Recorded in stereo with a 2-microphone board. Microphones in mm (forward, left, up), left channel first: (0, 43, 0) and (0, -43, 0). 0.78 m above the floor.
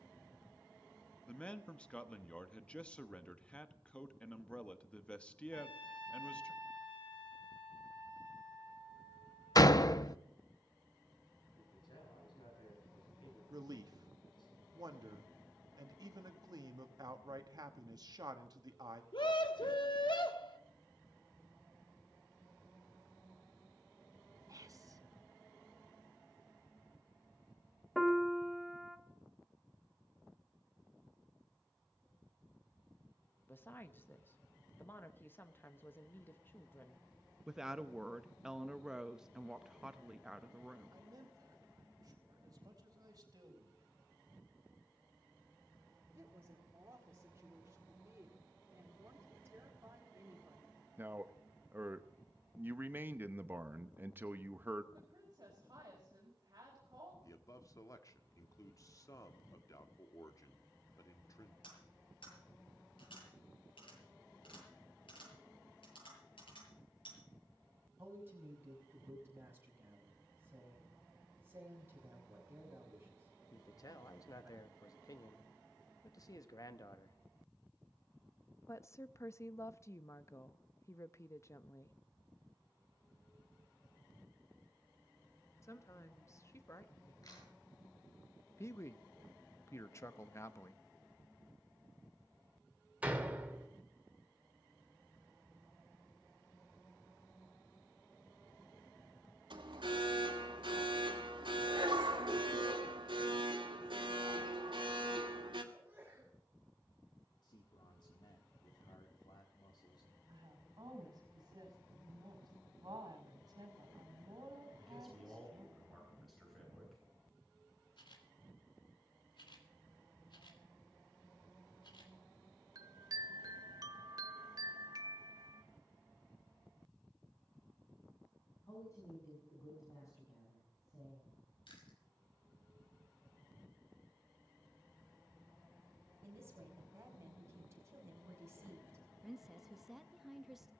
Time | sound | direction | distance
1.3 | a man speaking | 15° left (ahead or behind) | 1.1 m
5.5 | a trumpet | 80° left | 4.5 m
9.6 | a door slam | 45° left (ahead or behind) | 0.6 m
11.6 | a man speaking | 65° left (ahead or behind) | 7 m
13.5 | a man speaking | 50° right (ahead or behind) | 1.6 m
19.1 | a scream | 65° left (ahead or behind) | 1.4 m
24.5 | whispering | 40° right (ahead or behind) | 0.9 m
27.9 | a piano | centre (ahead or behind) | 1.2 m
33.5 | a woman speaking | 25° left (ahead or behind) | 1.0 m
37.5 | a woman speaking | 5° right (ahead or behind) | 0.7 m
40.9 | a man speaking | 45° right (ahead or behind) | 4 m
46.1 | a woman speaking | 30° right (ahead or behind) | 1.9 m
51.0 | a man speaking | 25° right (ahead or behind) | 0.8 m
54.9 | a woman speaking | 40° right (ahead or behind) | 5 m
57.2 | a man speaking | 40° left (ahead or behind) | 1.3 m
61.6 | cutlery clinking | 80° left | 8.5 m
68.0 | a man speaking | 25° right (ahead or behind) | 5.5 m
73.5 | a man speaking | 45° left (ahead or behind) | 1.0 m
78.7 | a woman speaking | 35° left (ahead or behind) | 0.6 m
85.6 | a woman speaking | 35° left (ahead or behind) | 1.1 m
87.2 | a camera shutter | 45° left (ahead or behind) | 9 m
88.6 | a man speaking | 35° left (ahead or behind) | 0.8 m
93.0 | a door slam | 15° right (ahead or behind) | 1.9 m
99.5 | an alarm | 70° right (ahead or behind) | 2 m
105.7 | a sneeze | 25° right (ahead or behind) | 4 m
107.4 | a man speaking | 60° left (ahead or behind) | 1.6 m
110.3 | a woman speaking | 50° right (ahead or behind) | 5 m
114.8 | a man speaking | centre (ahead or behind) | 9.5 m
118.0 | a camera shutter | 65° left (ahead or behind) | 3 m
122.8 | a chime | 45° right (ahead or behind) | 1.0 m
128.7 | a man speaking | 40° left (ahead or behind) | 6 m
131.7 | chewing | 80° left | 4.5 m
136.2 | a woman speaking | 30° right (ahead or behind) | 4.5 m
139.2 | a woman speaking | 5° right (ahead or behind) | 0.9 m